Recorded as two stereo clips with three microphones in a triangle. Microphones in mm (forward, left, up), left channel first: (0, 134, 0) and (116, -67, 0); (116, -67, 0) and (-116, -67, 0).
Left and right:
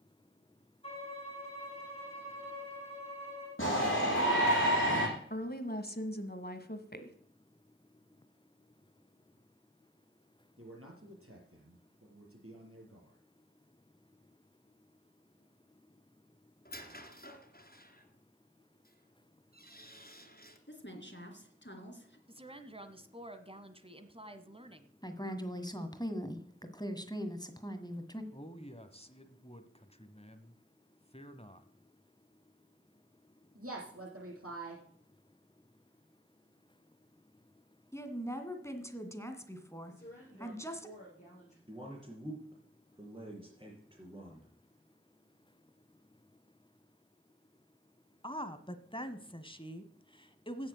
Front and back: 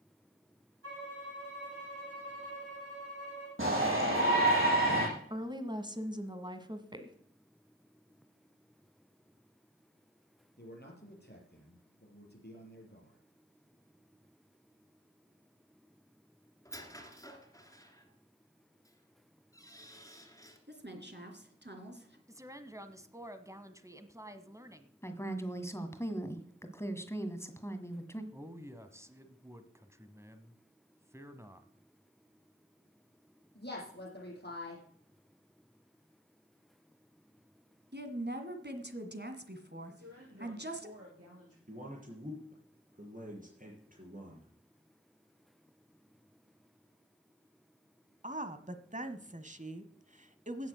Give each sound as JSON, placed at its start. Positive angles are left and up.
{"t": 0.8, "sound": "a violin", "azimuth_deg": -175, "distance_m": 9.0}
{"t": 3.6, "sound": "a shout", "azimuth_deg": 150, "distance_m": 6.5}
{"t": 5.3, "sound": "a woman speaking", "azimuth_deg": 120, "distance_m": 1.4}
{"t": 10.6, "sound": "a man speaking", "azimuth_deg": -45, "distance_m": 5.0}
{"t": 16.6, "sound": "a squeak", "azimuth_deg": 75, "distance_m": 2.0}
{"t": 20.7, "sound": "a woman speaking", "azimuth_deg": 150, "distance_m": 3.0}
{"t": 22.3, "sound": "a woman speaking", "azimuth_deg": -110, "distance_m": 1.2}
{"t": 25.0, "sound": "a woman speaking", "azimuth_deg": 65, "distance_m": 1.7}
{"t": 28.3, "sound": "a man speaking", "azimuth_deg": 120, "distance_m": 1.2}
{"t": 33.5, "sound": "a woman speaking", "azimuth_deg": -45, "distance_m": 6.5}
{"t": 37.9, "sound": "a woman speaking", "azimuth_deg": -165, "distance_m": 2.0}
{"t": 39.9, "sound": "a woman speaking", "azimuth_deg": 180, "distance_m": 7.0}
{"t": 41.7, "sound": "a man speaking", "azimuth_deg": -130, "distance_m": 4.0}
{"t": 48.2, "sound": "a woman speaking", "azimuth_deg": 165, "distance_m": 1.1}